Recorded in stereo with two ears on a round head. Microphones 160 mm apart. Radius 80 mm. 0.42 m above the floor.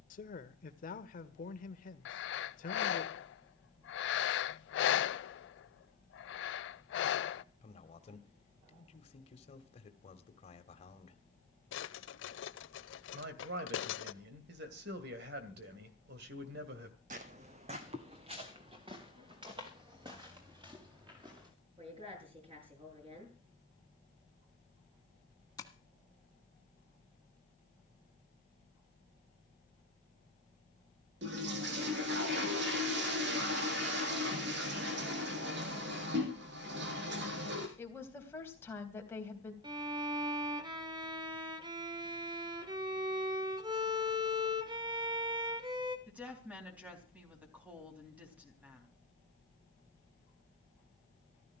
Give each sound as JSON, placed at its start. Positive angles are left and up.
{"t": 0.1, "sound": "a man speaking", "side_deg": 45, "distance_m": 1.3}
{"t": 2.0, "sound": "breathing", "side_deg": 65, "distance_m": 0.5}
{"t": 7.6, "sound": "a man speaking", "side_deg": 35, "distance_m": 1.7}
{"t": 11.7, "sound": "a drawer", "side_deg": 70, "distance_m": 0.7}
{"t": 13.1, "sound": "a man speaking", "side_deg": -60, "distance_m": 2.0}
{"t": 17.1, "sound": "footsteps", "side_deg": -40, "distance_m": 1.5}
{"t": 21.8, "sound": "a woman speaking", "side_deg": -30, "distance_m": 7.0}
{"t": 25.6, "sound": "tapping", "side_deg": 20, "distance_m": 1.6}
{"t": 31.2, "sound": "a toilet flushing", "side_deg": -65, "distance_m": 3.5}
{"t": 37.8, "sound": "a woman speaking", "side_deg": 10, "distance_m": 3.0}
{"t": 39.6, "sound": "a violin", "side_deg": -25, "distance_m": 1.5}
{"t": 46.1, "sound": "a woman speaking", "side_deg": -10, "distance_m": 4.0}